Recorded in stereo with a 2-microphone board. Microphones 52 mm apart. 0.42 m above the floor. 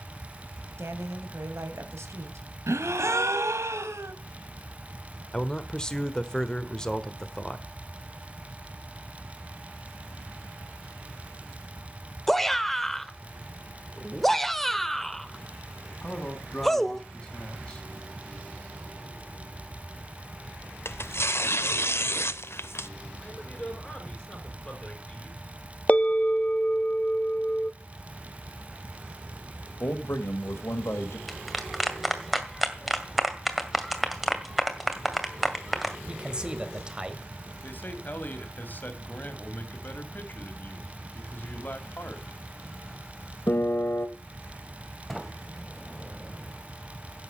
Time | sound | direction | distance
0.8 | a woman speaking | 65° right (ahead or behind) | 2.5 m
2.7 | a gasp | 75° right (ahead or behind) | 1.3 m
5.3 | a man speaking | 15° left (ahead or behind) | 1.3 m
12.3 | a shout | 5° left (ahead or behind) | 1.0 m
16.0 | a man speaking | 15° left (ahead or behind) | 4.5 m
20.9 | tearing paper | 55° left (ahead or behind) | 0.6 m
23.2 | a man speaking | 20° left (ahead or behind) | 5 m
25.9 | a bell | 30° left (ahead or behind) | 0.5 m
29.8 | a man speaking | 60° left (ahead or behind) | 1.5 m
31.3 | a clap | centre (ahead or behind) | 2 m
36.1 | a man speaking | 20° right (ahead or behind) | 1.8 m
37.6 | a man speaking | 40° left (ahead or behind) | 2 m
43.5 | a piano | 50° left (ahead or behind) | 1.4 m
45.1 | a sliding door | 5° left (ahead or behind) | 2 m